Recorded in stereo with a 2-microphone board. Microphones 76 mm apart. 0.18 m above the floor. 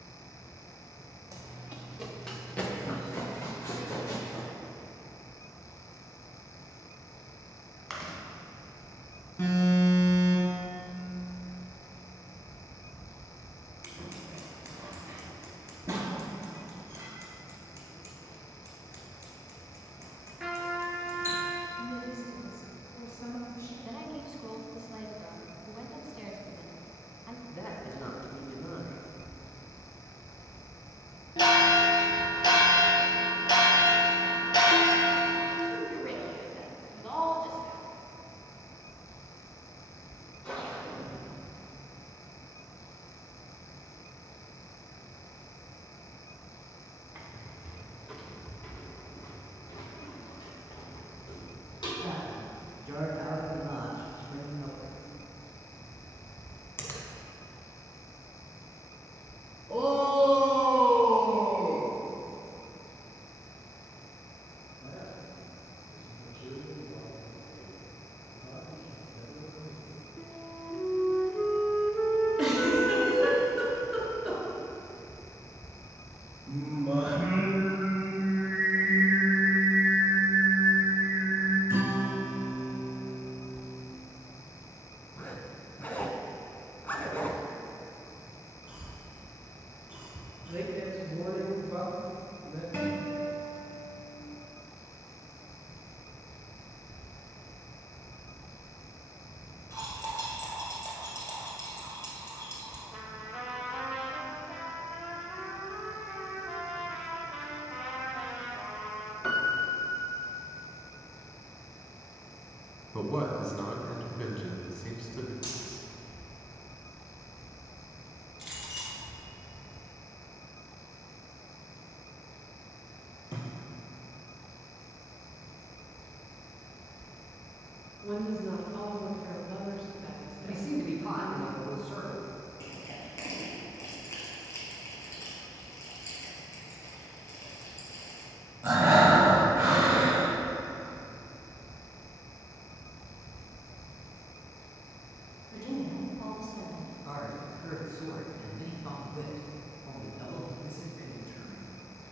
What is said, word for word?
In the distance, was sound of Then I gave scroll to the slave girl, who went upstairs for dinner. And that is not to be denied. Keep your radio down, with all just now. Ah, the jar down at the lodge, springing open. Oh! Well, this is the children walking away. I thought we should never forget. Late next morning, Buck. Ne- But what is non-intervention seems to be. One does not follow a pair of lovers back to step. We seem to be caught in a closed circle. Virginia, hold the stone. Guard, curved sword, and many-pronged wit. Only double the wizard could determine.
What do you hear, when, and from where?
1.3 s running footsteps: 40° right (ahead or behind), 1.7 m; by 4.5 s 55° left (ahead or behind), 4 m
7.9 s chewing: 5° left (ahead or behind), 1.4 m
9.4 s an alarm: 35° left (ahead or behind), 1.7 m
13.8 s scissors: 35° right (ahead or behind), 1.3 m
20.4 s a trumpet: 5° right (ahead or behind), 1.1 m
21.8 s a woman speaking: 40° left (ahead or behind), 1.8 m
23.8 s a woman speaking: 10° right (ahead or behind), 1.0 m
27.5 s a woman speaking: 25° left (ahead or behind), 1.2 m
31.4 s a bell: 80° left, 0.9 m
35.7 s a woman speaking: 15° left (ahead or behind), 1.4 m
40.4 s a whoosh: 15° left (ahead or behind), 1.9 m
47.1 s footsteps: 25° right (ahead or behind), 1.9 m; by 51.9 s 85° left, 2.5 m
52.0 s a man speaking: 35° right (ahead or behind), 1.4 m
56.8 s a finger snap: 30° left (ahead or behind), 1.0 m
59.7 s a shout: 10° right (ahead or behind), 1.8 m
64.8 s a man speaking: 55° left (ahead or behind), 2.5 m
70.2 s a flute: 10° left (ahead or behind), 0.6 m
72.4 s a giggle: 10° right (ahead or behind), 2 m
76.5 s singing: 15° right (ahead or behind), 1.5 m
81.7 s a guitar: 30° right (ahead or behind), 0.6 m
85.2 s a zipper: 25° left (ahead or behind), 0.7 m
88.7 s a cough: 15° right (ahead or behind), 1.3 m
90.5 s a woman speaking: 30° right (ahead or behind), 1.6 m
92.7 s a guitar: 30° left (ahead or behind), 1.6 m
99.7 s cutlery clinking: 35° left (ahead or behind), 2 m
102.9 s a trumpet: 5° right (ahead or behind), 1.5 m
109.2 s a piano: 5° left (ahead or behind), 1.4 m
112.9 s a man speaking: 10° left (ahead or behind), 1.0 m
115.4 s a dropped coin: 65° left (ahead or behind), 1.9 m
118.4 s a clink: 5° right (ahead or behind), 2 m
123.3 s a thud: 75° left (ahead or behind), 1.9 m
128.0 s a woman speaking: 10° right (ahead or behind), 2.5 m
130.4 s a man speaking: 5° right (ahead or behind), 1.1 m
132.6 s crushing: 40° left (ahead or behind), 1.9 m
138.6 s breathing: 35° right (ahead or behind), 2 m
145.5 s a woman speaking: 55° left (ahead or behind), 2 m
147.0 s a man speaking: 30° left (ahead or behind), 1.7 m
150.6 s a man speaking: 25° left (ahead or behind), 2 m